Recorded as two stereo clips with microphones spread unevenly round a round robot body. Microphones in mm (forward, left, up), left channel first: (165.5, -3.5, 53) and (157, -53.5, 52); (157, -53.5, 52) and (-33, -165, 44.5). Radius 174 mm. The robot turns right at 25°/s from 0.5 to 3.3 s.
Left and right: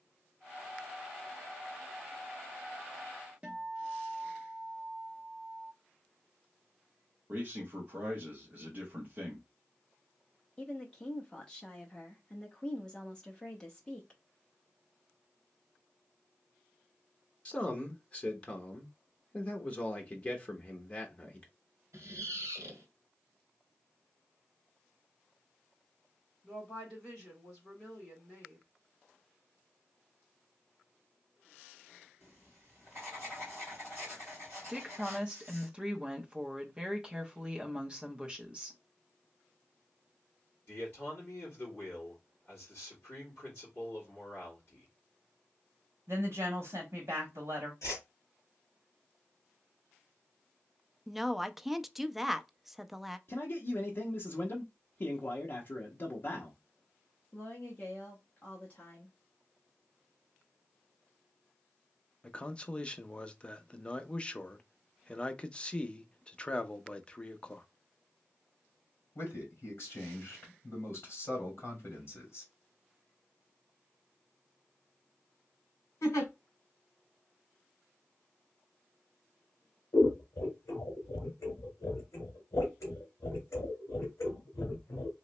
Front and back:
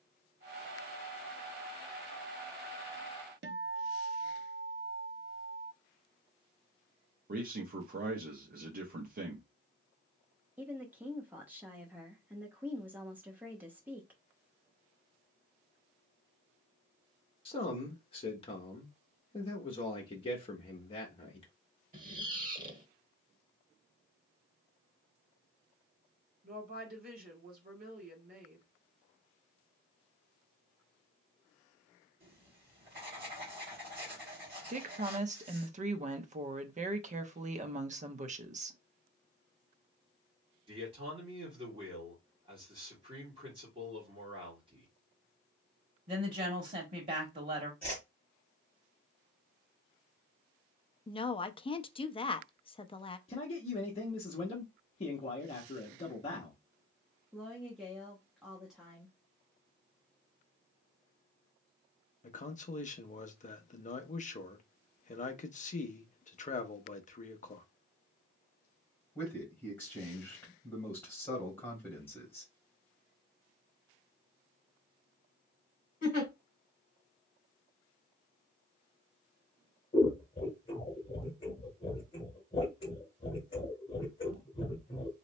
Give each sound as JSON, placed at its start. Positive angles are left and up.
{"t": 3.4, "sound": "a guitar", "azimuth_deg": -160, "distance_m": 0.5}
{"t": 7.3, "sound": "a man speaking", "azimuth_deg": -140, "distance_m": 0.7}
{"t": 10.6, "sound": "a woman speaking", "azimuth_deg": 140, "distance_m": 0.7}
{"t": 17.4, "sound": "a man speaking", "azimuth_deg": 55, "distance_m": 1.0}
{"t": 21.9, "sound": "a squeak", "azimuth_deg": -95, "distance_m": 1.2}
{"t": 26.4, "sound": "a woman speaking", "azimuth_deg": 170, "distance_m": 1.3}
{"t": 32.2, "sound": "writing", "azimuth_deg": 160, "distance_m": 2.0}
{"t": 34.7, "sound": "a woman speaking", "azimuth_deg": -155, "distance_m": 0.7}
{"t": 40.7, "sound": "a man speaking", "azimuth_deg": 150, "distance_m": 1.9}
{"t": 46.1, "sound": "a woman speaking", "azimuth_deg": -100, "distance_m": 1.4}
{"t": 47.8, "sound": "a whoosh", "azimuth_deg": 115, "distance_m": 1.4}
{"t": 51.1, "sound": "a woman speaking", "azimuth_deg": -15, "distance_m": 0.6}
{"t": 53.3, "sound": "a man speaking", "azimuth_deg": 80, "distance_m": 0.8}
{"t": 57.3, "sound": "a woman speaking", "azimuth_deg": 125, "distance_m": 0.7}
{"t": 62.2, "sound": "a man speaking", "azimuth_deg": 30, "distance_m": 0.7}
{"t": 69.2, "sound": "a man speaking", "azimuth_deg": 115, "distance_m": 2.0}
{"t": 76.0, "sound": "a giggle", "azimuth_deg": 95, "distance_m": 1.4}
{"t": 79.9, "sound": "scissors", "azimuth_deg": 100, "distance_m": 1.8}